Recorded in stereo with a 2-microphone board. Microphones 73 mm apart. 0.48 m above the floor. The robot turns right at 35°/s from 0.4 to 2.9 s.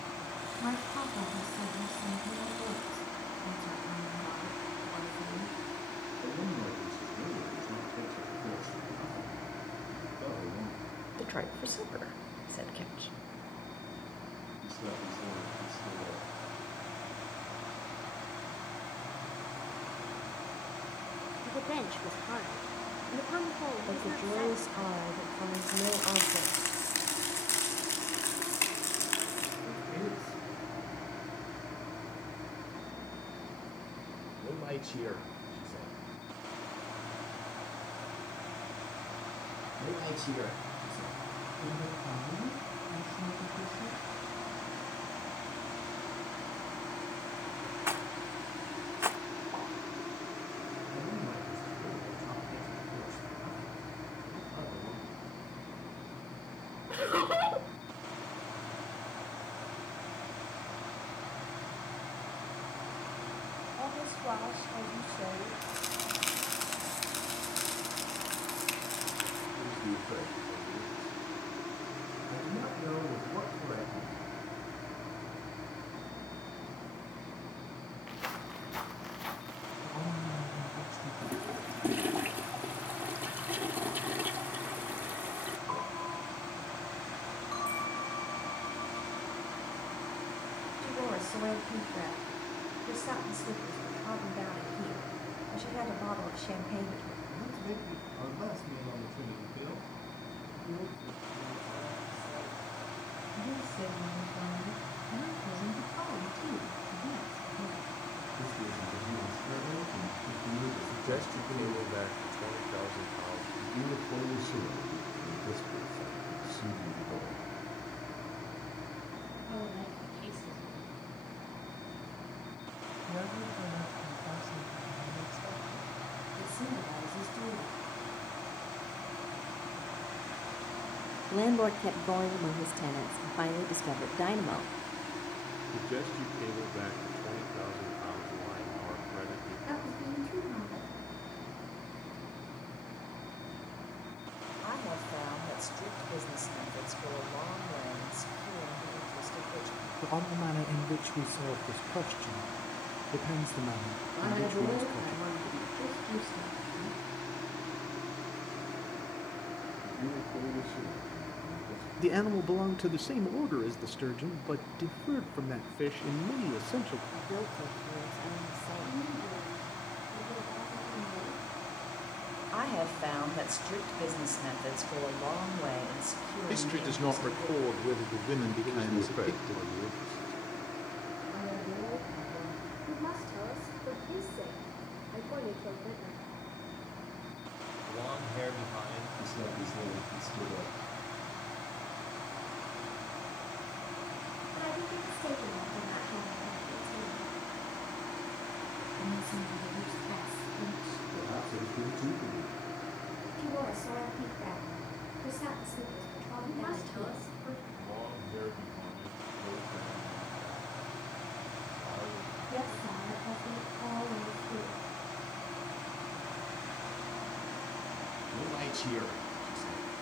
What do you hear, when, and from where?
0.6 s a woman speaking: 35° left, 3.5 m; by 5.6 s 120° left, 3.5 m
6.2 s a man speaking: 70° right (ahead or behind), 6 m
11.2 s a woman speaking: 25° left (ahead or behind), 1.6 m
14.6 s a man speaking: 65° right (ahead or behind), 5.5 m
21.4 s a woman speaking: 15° left (ahead or behind), 1.2 m
23.9 s a woman speaking: 45° right (ahead or behind), 1.5 m
25.5 s a crack: 35° left (ahead or behind), 3.5 m
29.6 s a man speaking: centre (ahead or behind), 10 m
34.4 s a man speaking: 10° right (ahead or behind), 1.7 m
39.8 s a man speaking: 75° right (ahead or behind), 4 m
41.6 s a woman speaking: 10° left (ahead or behind), 4 m
47.9 s a rattle: 35° right (ahead or behind), 0.5 m
49.5 s a pop: 75° right (ahead or behind), 4.5 m
50.9 s a man speaking: 40° right (ahead or behind), 5 m
56.9 s laughter: 25° right (ahead or behind), 1.4 m
63.8 s a woman speaking: 20° right (ahead or behind), 2.5 m
65.6 s a crack: centre (ahead or behind), 2.5 m
69.6 s a man speaking: 75° right (ahead or behind), 5 m
72.3 s a man speaking: 80° right, 5 m
78.1 s footsteps: centre (ahead or behind), 3 m
79.8 s a man speaking: 40° left (ahead or behind), 4.5 m
81.2 s a toilet flushing: 25° right (ahead or behind), 0.9 m
85.7 s a piano: 35° right (ahead or behind), 4 m
87.5 s a bell: 65° left (ahead or behind), 6.5 m
90.8 s a woman speaking: 10° left (ahead or behind), 2.5 m
97.3 s a man speaking: 50° right (ahead or behind), 4.5 m
100.4 s a woman speaking: 5° left (ahead or behind), 9 m
103.4 s a woman speaking: 60° left (ahead or behind), 6.5 m
108.4 s a man speaking: 70° right (ahead or behind), 6 m
110.9 s a man speaking: 55° right (ahead or behind), 1.4 m
113.6 s a man speaking: 65° left (ahead or behind), 3 m
119.5 s a woman speaking: 5° left (ahead or behind), 9 m
123.1 s a woman speaking: 45° right (ahead or behind), 2 m
126.4 s a woman speaking: 65° right (ahead or behind), 3.5 m
131.3 s a woman speaking: 25° left (ahead or behind), 1.1 m
135.7 s a man speaking: 20° right (ahead or behind), 1.4 m
139.7 s a woman speaking: 10° right (ahead or behind), 7.5 m
144.6 s a woman speaking: 60° left (ahead or behind), 1.8 m
150.0 s a man speaking: 30° left (ahead or behind), 1.1 m
154.2 s a woman speaking: 80° right, 5 m
159.8 s a man speaking: 25° left (ahead or behind), 8 m
162.0 s a man speaking: centre (ahead or behind), 0.8 m
167.1 s a woman speaking: 45° left (ahead or behind), 1.0 m
168.8 s a woman speaking: 45° left (ahead or behind), 4.5 m
172.5 s a woman speaking: 10° right (ahead or behind), 2.5 m
176.5 s a man speaking: 5° left (ahead or behind), 1.3 m
178.6 s a man speaking: 20° left (ahead or behind), 1.0 m
181.3 s a woman speaking: 55° right (ahead or behind), 8 m
182.8 s a woman speaking: 55° right (ahead or behind), 2 m
187.9 s a man speaking: 5° right (ahead or behind), 3 m
189.2 s a man speaking: 50° left (ahead or behind), 4.5 m
194.6 s a woman speaking: 80° left, 4.5 m
199.0 s a woman speaking: 75° left (ahead or behind), 3.5 m
201.1 s a man speaking: 80° right, 6.5 m
203.4 s a woman speaking: 10° left (ahead or behind), 9.5 m
206.4 s a woman speaking: 10° left (ahead or behind), 5.5 m
207.8 s a man speaking: 65° right (ahead or behind), 2 m
212.5 s a woman speaking: 10° right (ahead or behind), 8 m
218.3 s a man speaking: 5° left (ahead or behind), 4.5 m